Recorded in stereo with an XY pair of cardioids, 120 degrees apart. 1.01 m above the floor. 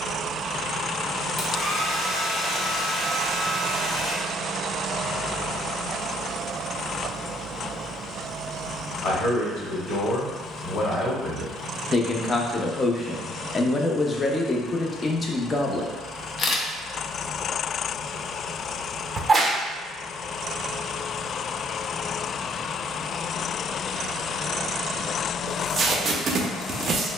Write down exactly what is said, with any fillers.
I hurried to the door, and when I opened it, they concocted a potion, and when it was ready, they put it into a goblet.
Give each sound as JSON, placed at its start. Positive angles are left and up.
{"t": 1.4, "sound": "a hair dryer", "azimuth_deg": 65, "distance_m": 1.1}
{"t": 9.0, "sound": "a man speaking", "azimuth_deg": 40, "distance_m": 1.1}
{"t": 11.9, "sound": "a man speaking", "azimuth_deg": 25, "distance_m": 0.6}
{"t": 16.4, "sound": "a camera shutter", "azimuth_deg": 45, "distance_m": 0.6}
{"t": 19.2, "sound": "a crack", "azimuth_deg": -25, "distance_m": 0.7}
{"t": 25.5, "sound": "tape being pulled", "azimuth_deg": -40, "distance_m": 0.5}